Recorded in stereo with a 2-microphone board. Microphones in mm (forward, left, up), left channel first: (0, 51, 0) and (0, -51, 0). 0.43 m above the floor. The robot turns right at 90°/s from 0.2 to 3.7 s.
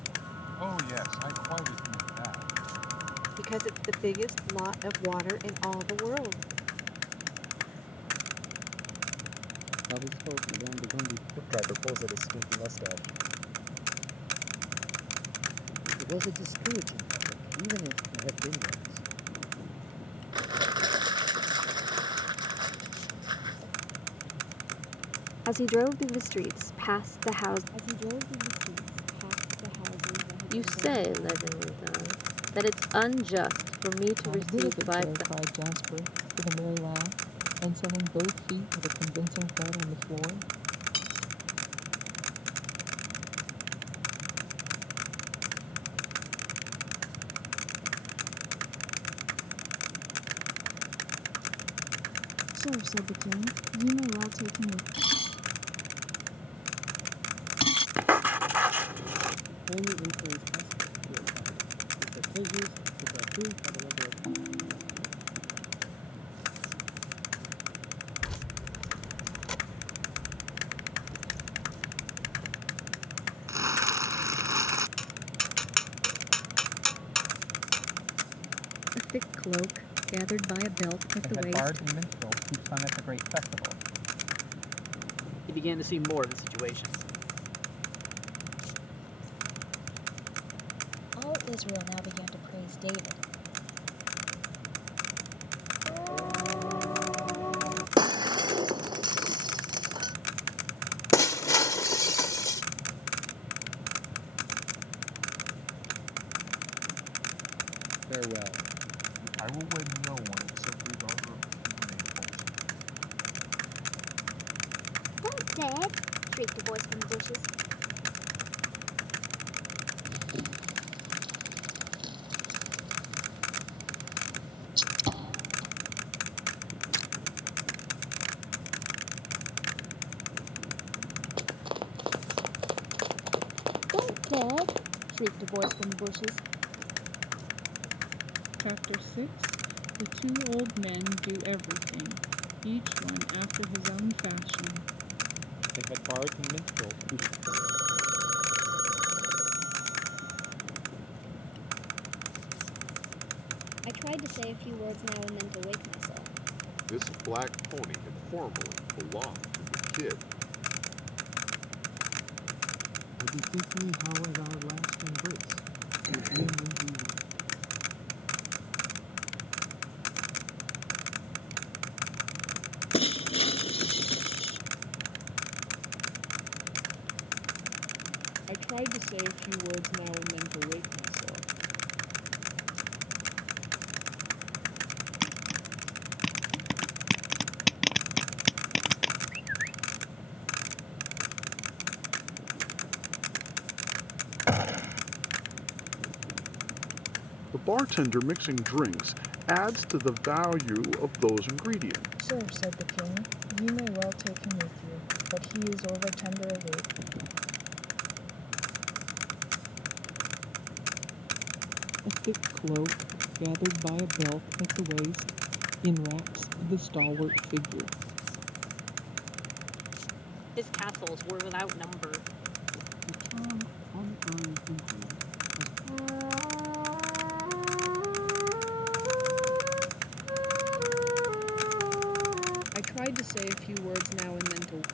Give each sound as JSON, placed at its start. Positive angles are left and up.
{"t": 0.6, "sound": "a man speaking", "azimuth_deg": -10}
{"t": 3.4, "sound": "a woman speaking", "side_deg": -10}
{"t": 9.9, "sound": "a man speaking", "side_deg": -70}
{"t": 11.4, "sound": "a man speaking", "side_deg": -30}
{"t": 16.0, "sound": "a man speaking", "side_deg": -30}
{"t": 20.3, "sound": "crushing", "side_deg": -50}
{"t": 25.5, "sound": "a woman speaking", "side_deg": 25}
{"t": 27.7, "sound": "a woman speaking", "side_deg": -55}
{"t": 30.5, "sound": "a woman speaking", "side_deg": 10}
{"t": 34.2, "sound": "a woman speaking", "side_deg": -45}
{"t": 40.9, "sound": "cutlery clinking", "side_deg": 65}
{"t": 52.6, "sound": "a woman speaking", "side_deg": -40}
{"t": 54.9, "sound": "dishes clattering", "side_deg": 70}
{"t": 58.0, "sound": "writing", "side_deg": -20}
{"t": 59.5, "sound": "a man speaking", "side_deg": -55}
{"t": 64.2, "sound": "a ringtone", "side_deg": 20}
{"t": 68.2, "sound": "keys jangling", "side_deg": 5}
{"t": 73.5, "sound": "crumpling", "side_deg": -30}
{"t": 75.0, "sound": "tapping", "side_deg": 5}
{"t": 79.0, "sound": "a woman speaking", "side_deg": 15}
{"t": 81.2, "sound": "a man speaking", "side_deg": -20}
{"t": 85.5, "sound": "a man speaking", "side_deg": 20}
{"t": 91.2, "sound": "a woman speaking", "side_deg": 50}
{"t": 95.8, "sound": "singing", "side_deg": 25}
{"t": 98.0, "sound": "breaking glass", "side_deg": -50}
{"t": 101.1, "sound": "breaking glass", "side_deg": 30}
{"t": 108.1, "sound": "a man speaking", "side_deg": -40}
{"t": 109.4, "sound": "a man speaking", "side_deg": -35}
{"t": 115.2, "sound": "a woman speaking", "side_deg": 30}
{"t": 120.0, "sound": "running footsteps", "side_deg": -55}
{"t": 124.8, "sound": "a gunshot", "side_deg": -50}
{"t": 126.9, "sound": "crushing", "side_deg": 30}
{"t": 131.4, "sound": "running footsteps", "side_deg": -55}
{"t": 133.9, "sound": "a woman speaking", "side_deg": -65}
{"t": 135.6, "sound": "a piano", "side_deg": -50}
{"t": 138.6, "sound": "a woman speaking", "side_deg": -75}
{"t": 145.8, "sound": "a man speaking", "side_deg": -15}
{"t": 147.4, "sound": "a phone ringing", "side_deg": -35}
{"t": 153.8, "sound": "a woman speaking", "side_deg": -85}
{"t": 156.9, "sound": "a man speaking", "side_deg": 0}
{"t": 163.2, "sound": "a man speaking", "side_deg": -40}
{"t": 166.1, "sound": "dripping", "side_deg": -20}
{"t": 172.9, "sound": "breaking glass", "side_deg": 80}
{"t": 178.5, "sound": "a woman speaking", "side_deg": -75}
{"t": 185.2, "sound": "tapping", "side_deg": 0}
{"t": 189.3, "sound": "a bird", "side_deg": 0}
{"t": 194.5, "sound": "a gunshot", "side_deg": -25}
{"t": 197.5, "sound": "a man speaking", "side_deg": -20}
{"t": 202.2, "sound": "a woman speaking", "side_deg": 5}
{"t": 206.9, "sound": "a thud", "side_deg": -75}
{"t": 212.1, "sound": "a woman speaking", "side_deg": -65}
{"t": 217.0, "sound": "a bird", "side_deg": -55}
{"t": 220.6, "sound": "a woman speaking", "side_deg": 10}
{"t": 223.1, "sound": "a man speaking", "side_deg": -70}
{"t": 225.8, "sound": "a flute", "side_deg": -40}
{"t": 232.7, "sound": "a woman speaking", "side_deg": 5}